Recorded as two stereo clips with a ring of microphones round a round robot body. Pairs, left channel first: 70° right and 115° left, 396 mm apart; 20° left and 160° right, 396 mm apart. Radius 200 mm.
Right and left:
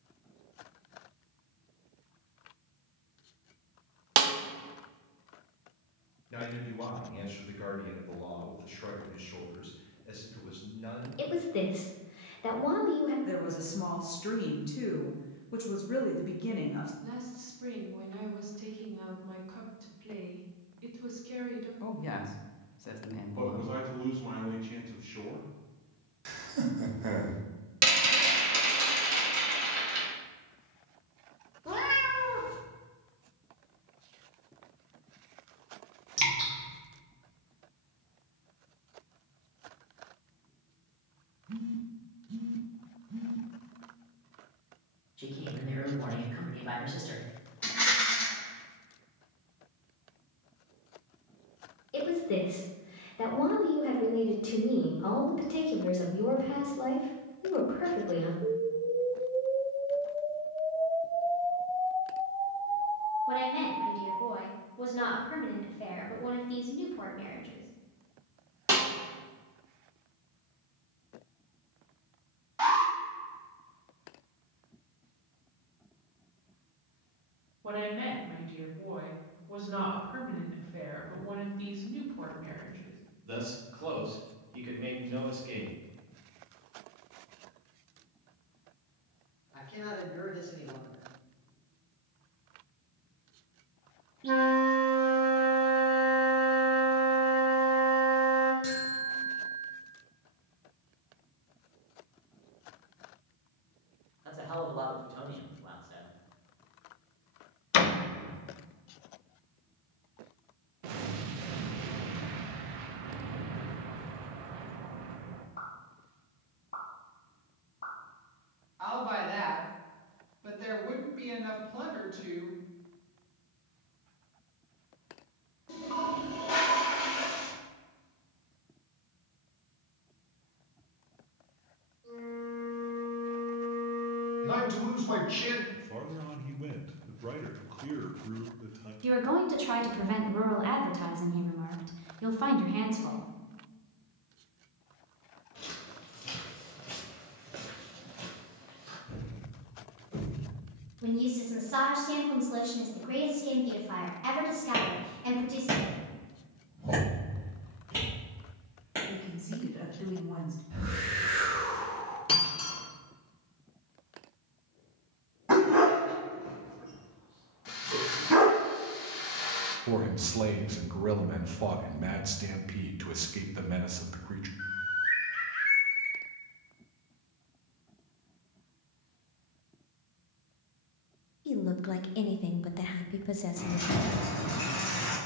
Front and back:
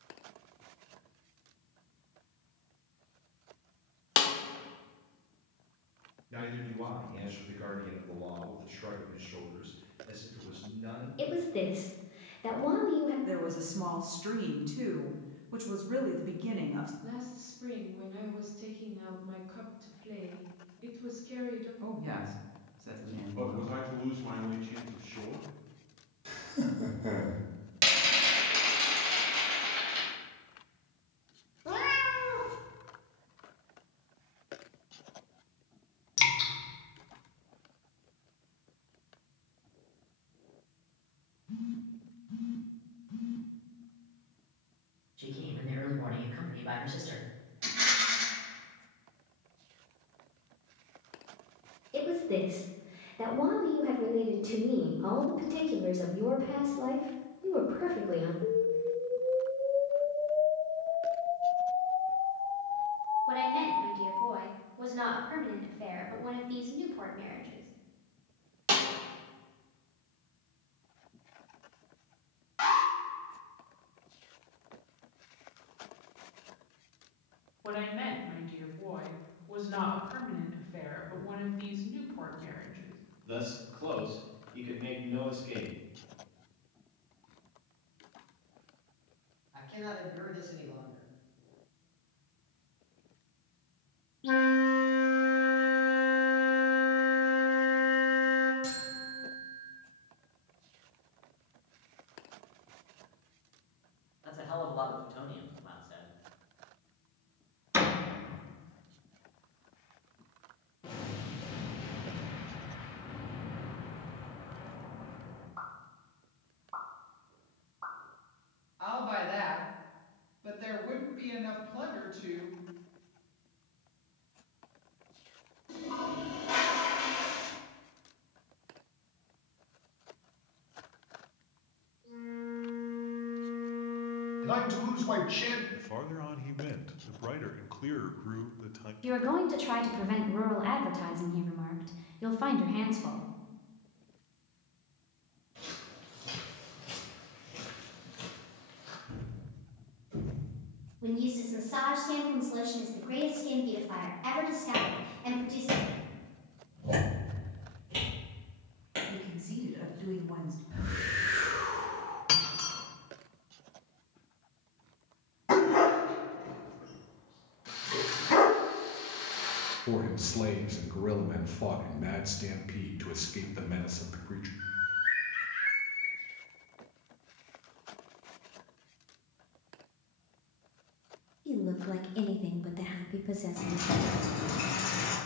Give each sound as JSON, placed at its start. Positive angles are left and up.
{"t": 4.2, "sound": "a snare drum", "azimuth_deg": 80, "distance_m": 0.6}
{"t": 6.3, "sound": "a man speaking", "azimuth_deg": -95, "distance_m": 1.1}
{"t": 11.2, "sound": "a woman speaking", "azimuth_deg": -55, "distance_m": 1.0}
{"t": 13.2, "sound": "a woman speaking", "azimuth_deg": -130, "distance_m": 0.8}
{"t": 17.0, "sound": "a woman speaking", "azimuth_deg": 145, "distance_m": 1.3}
{"t": 21.8, "sound": "a man speaking", "azimuth_deg": -105, "distance_m": 0.7}
{"t": 23.4, "sound": "a man speaking", "azimuth_deg": -170, "distance_m": 1.4}
{"t": 26.2, "sound": "laughter", "azimuth_deg": 130, "distance_m": 1.0}
{"t": 27.8, "sound": "a rattle", "azimuth_deg": 170, "distance_m": 1.3}
{"t": 31.6, "sound": "a cat meowing", "azimuth_deg": 35, "distance_m": 1.5}
{"t": 36.2, "sound": "dripping", "azimuth_deg": 40, "distance_m": 1.4}
{"t": 41.5, "sound": "a phone buzzing", "azimuth_deg": 60, "distance_m": 0.6}
{"t": 45.2, "sound": "a man speaking", "azimuth_deg": -160, "distance_m": 1.9}
{"t": 47.6, "sound": "a rattle", "azimuth_deg": -155, "distance_m": 2.0}
{"t": 51.9, "sound": "a woman speaking", "azimuth_deg": -75, "distance_m": 1.0}
{"t": 58.4, "sound": "an explosion", "azimuth_deg": 30, "distance_m": 0.8}
{"t": 63.3, "sound": "a woman speaking", "azimuth_deg": -140, "distance_m": 1.4}
{"t": 68.7, "sound": "a snare drum", "azimuth_deg": -165, "distance_m": 1.4}
{"t": 72.6, "sound": "an alarm", "azimuth_deg": 30, "distance_m": 1.8}
{"t": 77.6, "sound": "a woman speaking", "azimuth_deg": 55, "distance_m": 1.8}
{"t": 83.2, "sound": "a man speaking", "azimuth_deg": 160, "distance_m": 1.6}
{"t": 89.5, "sound": "a man speaking", "azimuth_deg": -125, "distance_m": 1.8}
{"t": 94.2, "sound": "a flute", "azimuth_deg": 55, "distance_m": 0.8}
{"t": 98.6, "sound": "a buzzer", "azimuth_deg": -130, "distance_m": 2.0}
{"t": 104.2, "sound": "a man speaking", "azimuth_deg": 75, "distance_m": 1.3}
{"t": 107.7, "sound": "a door slam", "azimuth_deg": -75, "distance_m": 0.8}
{"t": 110.8, "sound": "an explosion", "azimuth_deg": 100, "distance_m": 0.6}
{"t": 115.6, "sound": "a pop", "azimuth_deg": -130, "distance_m": 1.1}
{"t": 118.8, "sound": "a woman speaking", "azimuth_deg": 155, "distance_m": 2.0}
{"t": 125.7, "sound": "a toilet flushing", "azimuth_deg": -35, "distance_m": 0.9}
{"t": 132.0, "sound": "a flute", "azimuth_deg": 135, "distance_m": 1.4}
{"t": 134.4, "sound": "a man speaking", "azimuth_deg": -15, "distance_m": 1.9}
{"t": 135.7, "sound": "a man speaking", "azimuth_deg": 40, "distance_m": 0.6}
{"t": 139.0, "sound": "a woman speaking", "azimuth_deg": 115, "distance_m": 0.8}
{"t": 145.6, "sound": "footsteps", "azimuth_deg": -115, "distance_m": 1.2}
{"t": 149.1, "sound": "a thud", "azimuth_deg": -145, "distance_m": 2.0}
{"t": 151.0, "sound": "a woman speaking", "azimuth_deg": 165, "distance_m": 1.5}
{"t": 154.7, "sound": "a clap", "azimuth_deg": -165, "distance_m": 2.0}
{"t": 159.1, "sound": "a woman speaking", "azimuth_deg": -165, "distance_m": 2.0}
{"t": 160.7, "sound": "a whoosh", "azimuth_deg": 160, "distance_m": 1.8}
{"t": 162.3, "sound": "breaking glass", "azimuth_deg": 10, "distance_m": 1.7}
{"t": 165.5, "sound": "a dog barking", "azimuth_deg": 25, "distance_m": 1.9}
{"t": 167.7, "sound": "sawing", "azimuth_deg": -40, "distance_m": 1.0}
{"t": 169.9, "sound": "a man speaking", "azimuth_deg": 90, "distance_m": 0.7}
{"t": 174.6, "sound": "a bird", "azimuth_deg": -45, "distance_m": 1.3}
{"t": 181.4, "sound": "a woman speaking", "azimuth_deg": -50, "distance_m": 0.6}
{"t": 183.6, "sound": "keys jangling", "azimuth_deg": 0, "distance_m": 1.3}